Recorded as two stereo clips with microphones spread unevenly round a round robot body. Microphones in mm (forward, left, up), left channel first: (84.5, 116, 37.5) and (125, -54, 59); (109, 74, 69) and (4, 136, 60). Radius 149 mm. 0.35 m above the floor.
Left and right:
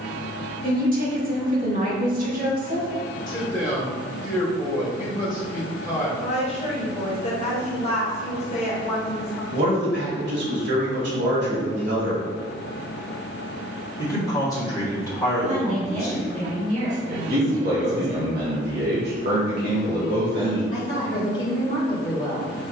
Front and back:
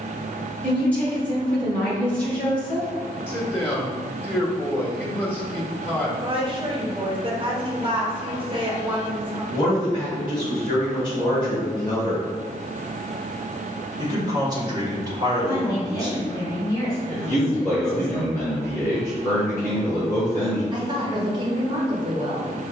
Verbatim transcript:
Can you take us in for the night, Mister Joseph? Sit down, dear boy. You must be tired. But I assure you, boys, that as he laughs, he will say at once in his heart. One of the packages was very much larger than the other. He could concentrate entirely well, on music. If you, like other young men of the age, burned the candle at both ends. I thought I read the kid remarkably well.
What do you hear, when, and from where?
0.6 s a woman speaking: 110° right, 1.5 m
3.3 s a man speaking: 40° left, 1.4 m
6.2 s a woman speaking: 135° left, 1.3 m
9.5 s a man speaking: 90° right, 1.8 m
14.0 s a man speaking: 145° left, 1.7 m
15.4 s a woman speaking: 70° right, 1.5 m
17.1 s a man speaking: 100° right, 1.5 m
20.7 s a woman speaking: 150° left, 1.5 m